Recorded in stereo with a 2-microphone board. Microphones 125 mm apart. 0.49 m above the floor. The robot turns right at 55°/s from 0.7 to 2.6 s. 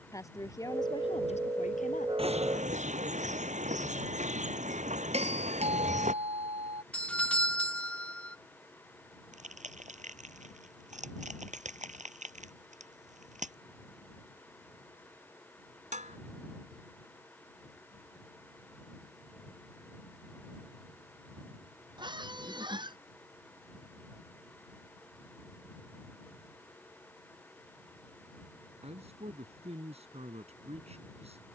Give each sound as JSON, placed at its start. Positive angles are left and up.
{"t": 0.1, "sound": "a woman speaking", "azimuth_deg": 25}
{"t": 2.2, "sound": "a bird", "side_deg": -50}
{"t": 5.1, "sound": "a doorbell", "side_deg": -55}
{"t": 6.9, "sound": "a doorbell", "side_deg": 10}
{"t": 9.3, "sound": "crushing", "side_deg": -75}
{"t": 15.9, "sound": "dishes clattering", "side_deg": -75}
{"t": 22.0, "sound": "a squeak", "side_deg": -35}
{"t": 28.8, "sound": "a man speaking", "side_deg": -55}